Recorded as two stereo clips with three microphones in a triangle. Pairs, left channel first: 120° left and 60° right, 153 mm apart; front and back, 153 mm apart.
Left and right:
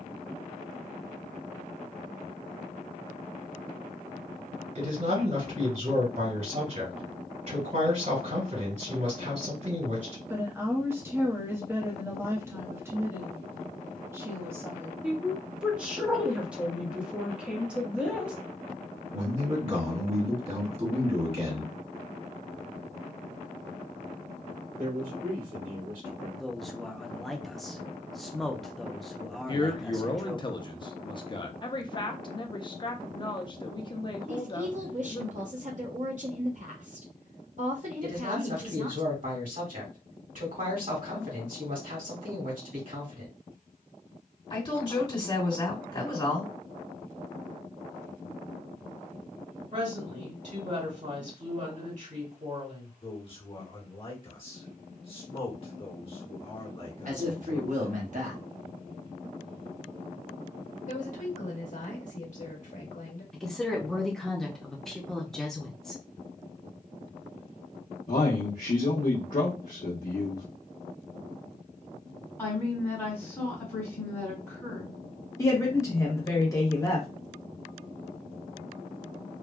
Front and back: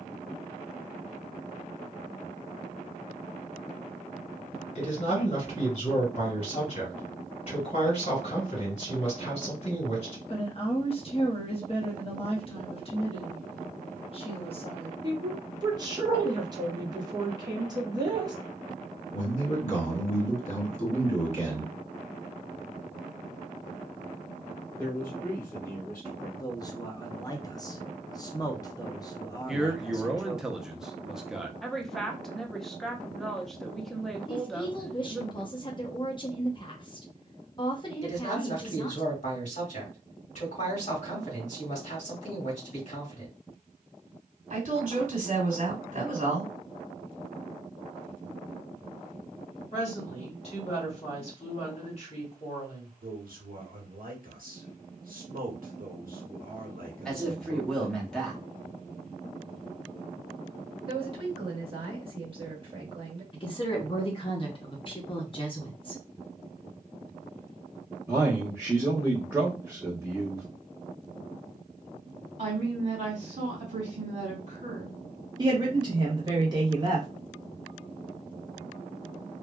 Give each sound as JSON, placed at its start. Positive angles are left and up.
{"t": 4.8, "sound": "a man speaking", "azimuth_deg": -35, "distance_m": 2.0}
{"t": 10.3, "sound": "a woman speaking", "azimuth_deg": 5, "distance_m": 1.0}
{"t": 15.0, "sound": "a woman speaking", "azimuth_deg": -140, "distance_m": 1.0}
{"t": 19.1, "sound": "a man speaking", "azimuth_deg": -25, "distance_m": 1.5}
{"t": 24.8, "sound": "a man speaking", "azimuth_deg": -75, "distance_m": 1.8}
{"t": 26.4, "sound": "a man speaking", "azimuth_deg": 30, "distance_m": 0.6}
{"t": 29.5, "sound": "a man speaking", "azimuth_deg": 95, "distance_m": 0.5}
{"t": 31.6, "sound": "a woman speaking", "azimuth_deg": 85, "distance_m": 0.6}
{"t": 34.3, "sound": "a woman speaking", "azimuth_deg": -50, "distance_m": 0.7}
{"t": 38.0, "sound": "a man speaking", "azimuth_deg": -35, "distance_m": 1.8}
{"t": 44.5, "sound": "a woman speaking", "azimuth_deg": 170, "distance_m": 1.7}
{"t": 49.7, "sound": "a woman speaking", "azimuth_deg": -40, "distance_m": 2.0}
{"t": 53.0, "sound": "a man speaking", "azimuth_deg": 170, "distance_m": 1.3}
{"t": 57.0, "sound": "a man speaking", "azimuth_deg": -85, "distance_m": 1.1}
{"t": 60.9, "sound": "a woman speaking", "azimuth_deg": 135, "distance_m": 1.2}
{"t": 63.3, "sound": "a woman speaking", "azimuth_deg": 35, "distance_m": 0.6}
{"t": 68.1, "sound": "a man speaking", "azimuth_deg": 110, "distance_m": 0.9}
{"t": 72.4, "sound": "a woman speaking", "azimuth_deg": -170, "distance_m": 1.5}
{"t": 75.4, "sound": "a woman speaking", "azimuth_deg": 165, "distance_m": 0.8}